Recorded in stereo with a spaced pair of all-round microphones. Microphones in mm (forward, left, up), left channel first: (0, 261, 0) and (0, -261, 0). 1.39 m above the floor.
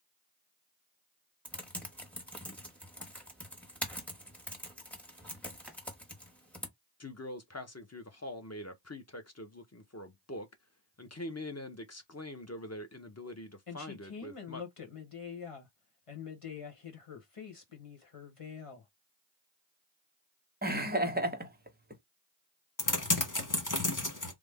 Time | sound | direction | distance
1.4 | typing on a keyboard | 5° left (ahead or behind) | 0.9 m
5.7 | a running tap | 5° right (ahead or behind) | 0.6 m
7.0 | a man speaking | 30° left (ahead or behind) | 0.7 m
13.7 | a woman speaking | 85° left | 1.2 m
20.6 | laughter | 20° right (ahead or behind) | 0.7 m
22.8 | typing on a keyboard | 35° left (ahead or behind) | 0.9 m